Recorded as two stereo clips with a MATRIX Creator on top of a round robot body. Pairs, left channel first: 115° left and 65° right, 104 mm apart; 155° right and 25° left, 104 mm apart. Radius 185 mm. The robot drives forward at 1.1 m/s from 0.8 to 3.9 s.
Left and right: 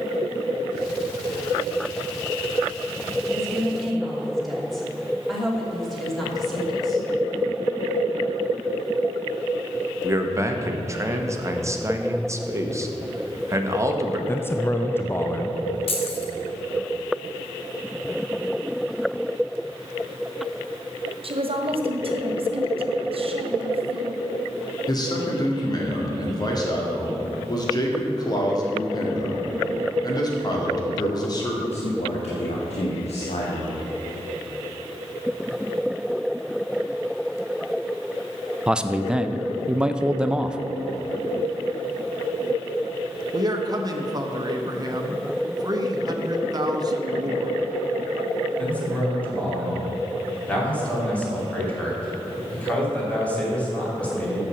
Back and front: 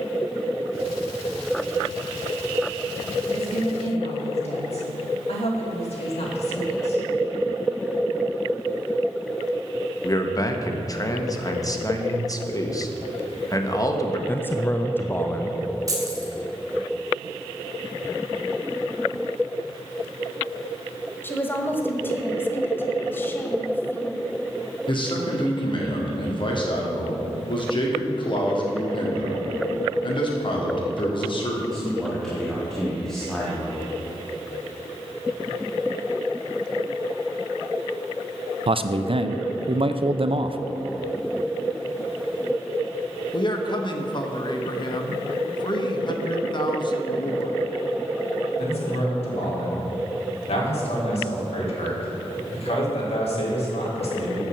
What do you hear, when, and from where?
3.3 s a woman speaking: 150° right, 2 m; by 7.0 s 160° right, 2.5 m
10.0 s a man speaking: 120° right, 1.3 m
14.3 s a man speaking: 155° left, 0.8 m
15.9 s keys jangling: 80° left, 1.4 m
21.2 s a woman speaking: 90° right, 1.5 m
24.9 s a man speaking: 165° left, 2 m
31.7 s a man speaking: 120° left, 1.8 m
38.7 s a man speaking: 15° left, 0.7 m
43.3 s a man speaking: 115° right, 1.2 m
48.6 s a man speaking: 170° right, 3 m